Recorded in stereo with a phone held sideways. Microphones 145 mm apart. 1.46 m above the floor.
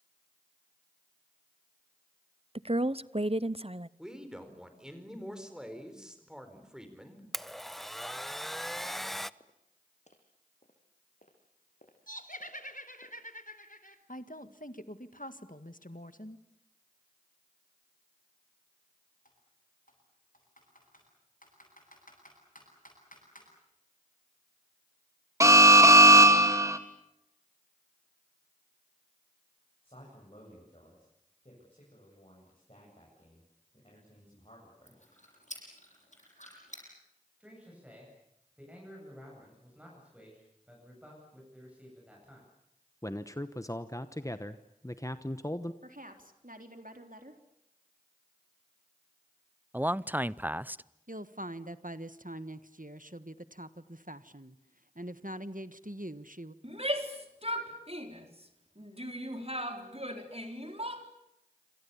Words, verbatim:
The girls waited in silence. We don't want any more slaves, pardon, freedmen. I don't think it will be possible, Mister Morton. Aside from loathing Phillips, yet particularly wanting to stag that game and entertain some harbor friends. Strange to say, the anger of the Rowlands was not assuaged by the rebuff which they received at that time. When the troop was all got together, the captain told them, "Perhaps not even read her letter?" A long time passed. You'll find that by this time next year she'll be the top of the fashion, and if not engaged to you, she will... Mister Penis, do you have good aim?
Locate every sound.
2.5 s a woman speaking: 45° right (ahead or behind), 0.7 m
4.0 s a man speaking: 5° right (ahead or behind), 4.5 m
7.3 s a blender: centre (ahead or behind), 0.6 m
9.4 s footsteps: 45° left (ahead or behind), 3.5 m; by 13.1 s 80° left, 6.5 m
12.1 s laughter: 75° left (ahead or behind), 4 m
14.1 s a woman speaking: 75° left (ahead or behind), 1.9 m
19.2 s typing on a keyboard: 75° left (ahead or behind), 9.5 m
25.4 s an alarm: 20° right (ahead or behind), 1.9 m
29.8 s a man speaking: 45° left (ahead or behind), 9 m
34.9 s chewing: 60° left (ahead or behind), 9.5 m
37.4 s a man speaking: 10° right (ahead or behind), 8.5 m
43.0 s a man speaking: 25° left (ahead or behind), 1.0 m
45.8 s a woman speaking: 85° right, 3.5 m
49.7 s a man speaking: 15° right (ahead or behind), 0.6 m
51.1 s a woman speaking: 75° right (ahead or behind), 1.3 m
56.6 s a shout: 45° right (ahead or behind), 4 m